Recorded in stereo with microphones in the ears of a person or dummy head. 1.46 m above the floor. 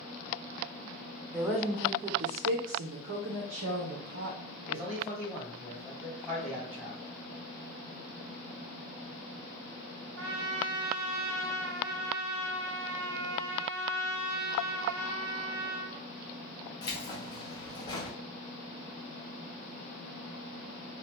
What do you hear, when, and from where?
1.3 s a woman speaking: centre (ahead or behind), 0.9 m; by 4.4 s 65° right (ahead or behind), 1.5 m
4.7 s a man speaking: 10° right (ahead or behind), 1.7 m
10.2 s a trumpet: 70° right (ahead or behind), 0.8 m
16.8 s keys jangling: 25° left (ahead or behind), 0.8 m